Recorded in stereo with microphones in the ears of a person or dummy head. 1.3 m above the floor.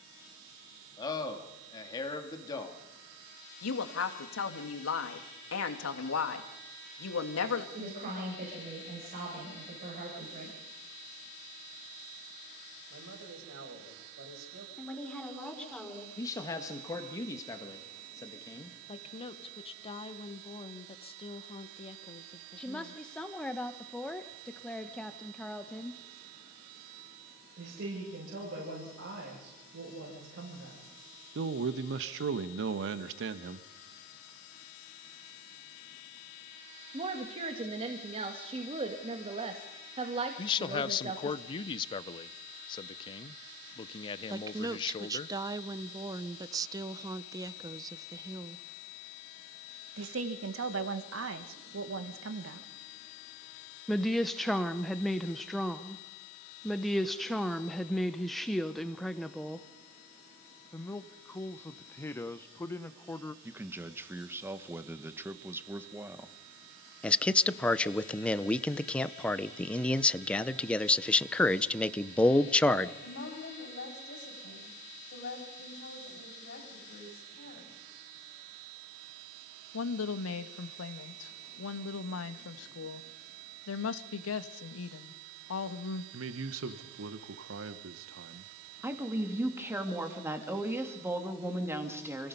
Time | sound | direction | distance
1.0 | a man speaking | 30° left (ahead or behind) | 2 m
3.6 | a woman speaking | 70° left (ahead or behind) | 1.9 m
7.7 | a woman speaking | 50° right (ahead or behind) | 7 m
12.9 | a man speaking | 80° right | 5.5 m
14.8 | a woman speaking | centre (ahead or behind) | 4.5 m
16.2 | a man speaking | 25° left (ahead or behind) | 1.4 m
18.9 | a woman speaking | 25° left (ahead or behind) | 1.3 m
22.6 | a woman speaking | 10° left (ahead or behind) | 0.9 m
27.6 | a woman speaking | 70° right (ahead or behind) | 6.5 m
31.4 | a man speaking | 65° right (ahead or behind) | 1.0 m
36.9 | a woman speaking | 30° right (ahead or behind) | 1.9 m
40.4 | a man speaking | 35° left (ahead or behind) | 0.7 m
44.3 | a woman speaking | 15° right (ahead or behind) | 0.8 m
50.0 | a woman speaking | 70° right (ahead or behind) | 1.7 m
53.9 | a woman speaking | 10° left (ahead or behind) | 0.8 m
60.7 | a man speaking | 10° left (ahead or behind) | 0.5 m
63.4 | a man speaking | 5° right (ahead or behind) | 1.2 m
67.0 | a man speaking | 10° left (ahead or behind) | 0.7 m
73.0 | a woman speaking | 70° left (ahead or behind) | 7 m
79.7 | a woman speaking | 75° left (ahead or behind) | 1.2 m
86.1 | a man speaking | 70° right (ahead or behind) | 1.4 m
88.8 | a woman speaking | 20° right (ahead or behind) | 2 m